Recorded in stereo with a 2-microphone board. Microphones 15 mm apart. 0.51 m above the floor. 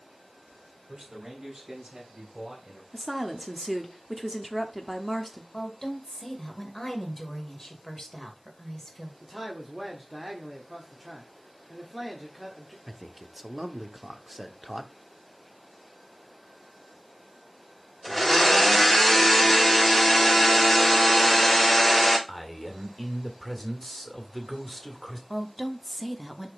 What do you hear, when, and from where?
0.9 s a man speaking: 65° right (ahead or behind), 4 m; by 2.8 s 60° right (ahead or behind), 2.5 m
2.9 s a woman speaking: 10° right (ahead or behind), 1.1 m
5.5 s a woman speaking: 30° left (ahead or behind), 2 m
9.2 s a man speaking: 30° right (ahead or behind), 1.2 m
12.9 s a man speaking: 30° right (ahead or behind), 0.8 m
18.0 s a blender: 10° left (ahead or behind), 2.5 m
22.3 s a man speaking: 25° left (ahead or behind), 1.7 m
25.3 s a woman speaking: 5° right (ahead or behind), 0.8 m